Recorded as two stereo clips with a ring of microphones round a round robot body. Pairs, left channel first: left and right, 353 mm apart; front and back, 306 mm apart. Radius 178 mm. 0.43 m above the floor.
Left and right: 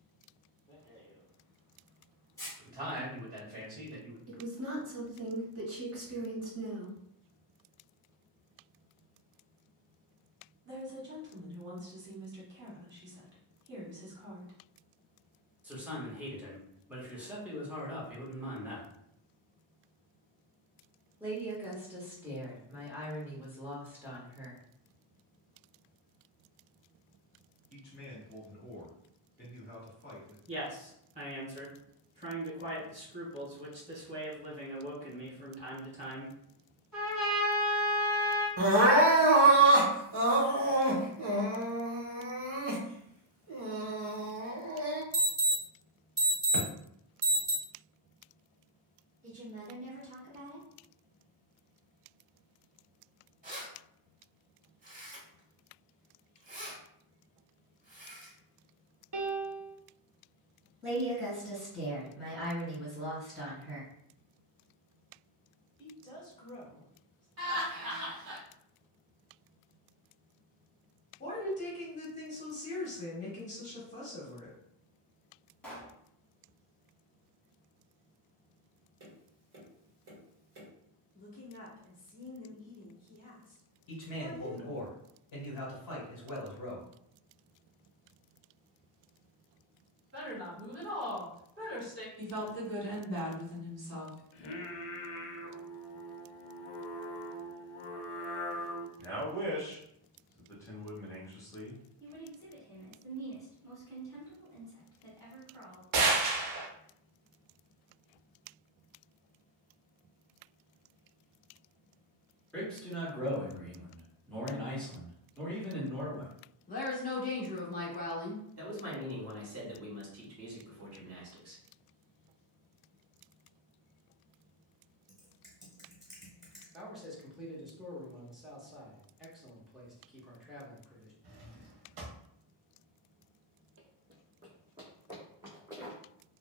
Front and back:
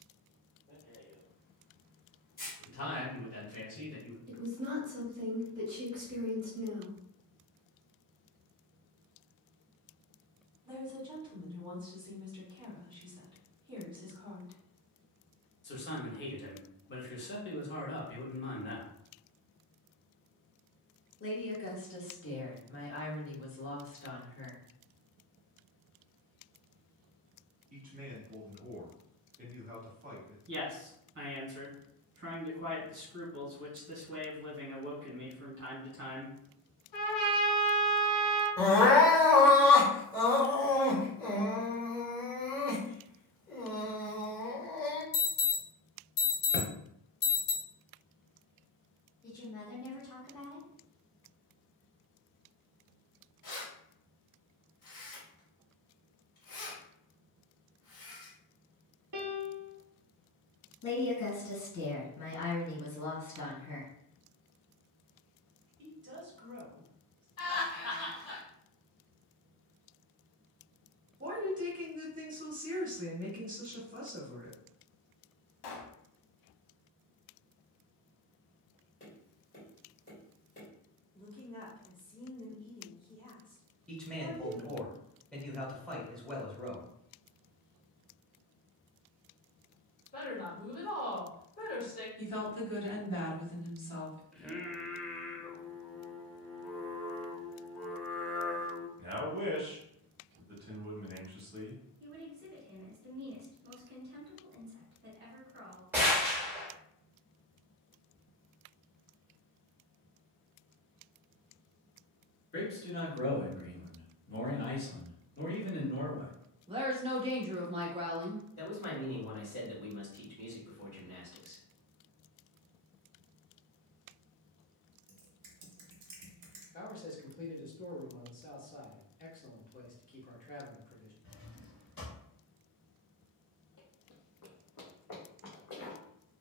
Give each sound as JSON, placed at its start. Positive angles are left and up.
{"t": 0.7, "sound": "a rattle", "azimuth_deg": 15, "distance_m": 1.3}
{"t": 2.6, "sound": "a man speaking", "azimuth_deg": -30, "distance_m": 1.8}
{"t": 4.3, "sound": "a woman speaking", "azimuth_deg": -110, "distance_m": 0.9}
{"t": 10.7, "sound": "a woman speaking", "azimuth_deg": -115, "distance_m": 1.1}
{"t": 15.6, "sound": "a man speaking", "azimuth_deg": -5, "distance_m": 0.8}
{"t": 21.2, "sound": "a woman speaking", "azimuth_deg": -10, "distance_m": 0.9}
{"t": 27.7, "sound": "a man speaking", "azimuth_deg": 135, "distance_m": 1.1}
{"t": 30.5, "sound": "a man speaking", "azimuth_deg": -155, "distance_m": 1.3}
{"t": 36.9, "sound": "a trumpet", "azimuth_deg": 0, "distance_m": 1.8}
{"t": 38.6, "sound": "crying", "azimuth_deg": -55, "distance_m": 1.3}
{"t": 45.1, "sound": "an alarm", "azimuth_deg": -15, "distance_m": 1.6}
{"t": 46.5, "sound": "a thud", "azimuth_deg": 50, "distance_m": 1.0}
{"t": 49.2, "sound": "a woman speaking", "azimuth_deg": -60, "distance_m": 0.7}
{"t": 53.4, "sound": "keys jangling", "azimuth_deg": -20, "distance_m": 1.3}
{"t": 59.1, "sound": "a piano", "azimuth_deg": -140, "distance_m": 0.5}
{"t": 60.8, "sound": "a woman speaking", "azimuth_deg": 0, "distance_m": 2.0}
{"t": 65.8, "sound": "a woman speaking", "azimuth_deg": 160, "distance_m": 0.9}
{"t": 67.4, "sound": "laughter", "azimuth_deg": -70, "distance_m": 1.2}
{"t": 71.2, "sound": "a woman speaking", "azimuth_deg": 145, "distance_m": 1.1}
{"t": 75.6, "sound": "a pop", "azimuth_deg": 5, "distance_m": 0.6}
{"t": 79.0, "sound": "tapping", "azimuth_deg": -55, "distance_m": 1.9}
{"t": 81.2, "sound": "a woman speaking", "azimuth_deg": 55, "distance_m": 1.1}
{"t": 83.9, "sound": "a man speaking", "azimuth_deg": 85, "distance_m": 1.2}
{"t": 90.1, "sound": "a woman speaking", "azimuth_deg": -50, "distance_m": 1.7}
{"t": 92.2, "sound": "a woman speaking", "azimuth_deg": -55, "distance_m": 1.7}
{"t": 94.3, "sound": "singing", "azimuth_deg": 90, "distance_m": 0.6}
{"t": 99.0, "sound": "a man speaking", "azimuth_deg": 165, "distance_m": 1.1}
{"t": 102.0, "sound": "a woman speaking", "azimuth_deg": 165, "distance_m": 1.2}
{"t": 105.9, "sound": "a gunshot", "azimuth_deg": -95, "distance_m": 0.6}
{"t": 112.5, "sound": "a man speaking", "azimuth_deg": 5, "distance_m": 1.1}
{"t": 116.7, "sound": "a woman speaking", "azimuth_deg": 130, "distance_m": 0.8}
{"t": 118.6, "sound": "a man speaking", "azimuth_deg": -50, "distance_m": 1.6}
{"t": 125.1, "sound": "typing on a keyboard", "azimuth_deg": 180, "distance_m": 0.8}
{"t": 126.7, "sound": "a man speaking", "azimuth_deg": 0, "distance_m": 0.7}
{"t": 131.2, "sound": "a drawer", "azimuth_deg": -60, "distance_m": 1.0}
{"t": 133.8, "sound": "running footsteps", "azimuth_deg": -40, "distance_m": 0.6}